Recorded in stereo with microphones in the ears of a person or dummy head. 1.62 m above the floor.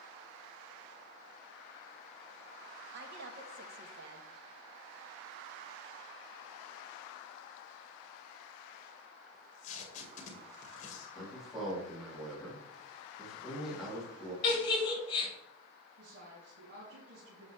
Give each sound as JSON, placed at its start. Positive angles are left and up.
{"t": 2.9, "sound": "a woman speaking", "side_deg": -65, "distance_m": 1.2}
{"t": 9.3, "sound": "tape being pulled", "side_deg": 40, "distance_m": 2.0}
{"t": 11.2, "sound": "a man speaking", "side_deg": 0, "distance_m": 3.5}
{"t": 14.4, "sound": "a giggle", "side_deg": 30, "distance_m": 4.0}
{"t": 16.0, "sound": "a woman speaking", "side_deg": -60, "distance_m": 3.5}